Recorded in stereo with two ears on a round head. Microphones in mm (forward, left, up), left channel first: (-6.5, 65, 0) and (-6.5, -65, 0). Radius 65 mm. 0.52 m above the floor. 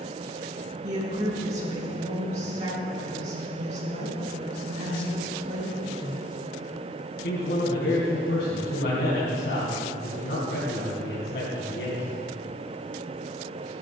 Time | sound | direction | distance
0.8 | a woman speaking | 45° right (ahead or behind) | 6 m
7.2 | a man speaking | 75° left (ahead or behind) | 3.5 m